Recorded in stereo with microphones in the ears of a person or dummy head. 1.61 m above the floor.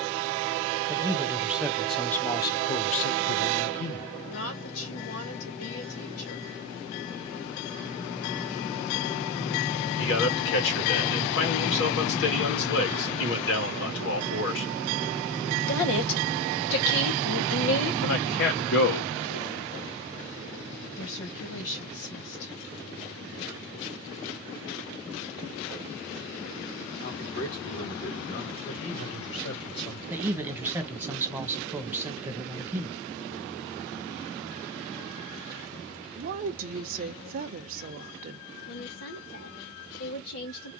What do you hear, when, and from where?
0.9 s a man speaking: 20° right (ahead or behind), 1.2 m; by 4.1 s 75° left (ahead or behind), 1.0 m
4.3 s a woman speaking: 85° left, 2.5 m
10.0 s a man speaking: 75° left (ahead or behind), 2.5 m
15.7 s a woman speaking: 80° left, 2.5 m
18.0 s a man speaking: 70° left (ahead or behind), 1.2 m
21.0 s a woman speaking: 80° left, 3 m
27.0 s a man speaking: 70° left (ahead or behind), 2 m
28.7 s a man speaking: 80° left, 2.5 m
30.1 s a man speaking: 10° right (ahead or behind), 1.3 m
36.2 s a woman speaking: 45° right (ahead or behind), 0.6 m
38.7 s a woman speaking: 85° left, 2 m